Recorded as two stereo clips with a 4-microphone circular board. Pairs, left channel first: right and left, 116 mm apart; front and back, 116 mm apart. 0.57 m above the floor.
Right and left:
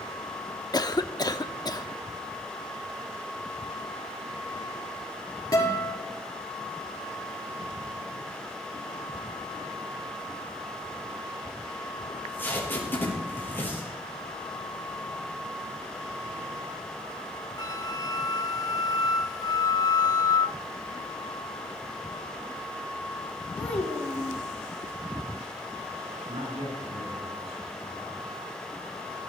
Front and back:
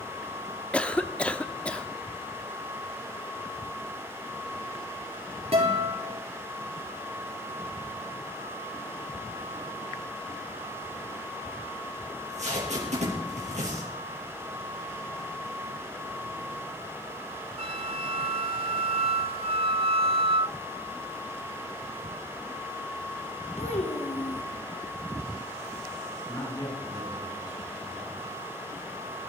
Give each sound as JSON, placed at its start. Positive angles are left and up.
{"t": 0.7, "sound": "a cough", "azimuth_deg": -75, "distance_m": 0.9}
{"t": 5.5, "sound": "a guitar", "azimuth_deg": -150, "distance_m": 7.5}
{"t": 12.1, "sound": "tape being pulled", "azimuth_deg": -165, "distance_m": 5.5}
{"t": 17.6, "sound": "a flute", "azimuth_deg": -145, "distance_m": 0.6}
{"t": 23.6, "sound": "a child speaking", "azimuth_deg": -10, "distance_m": 3.0}
{"t": 26.3, "sound": "a man speaking", "azimuth_deg": 55, "distance_m": 6.5}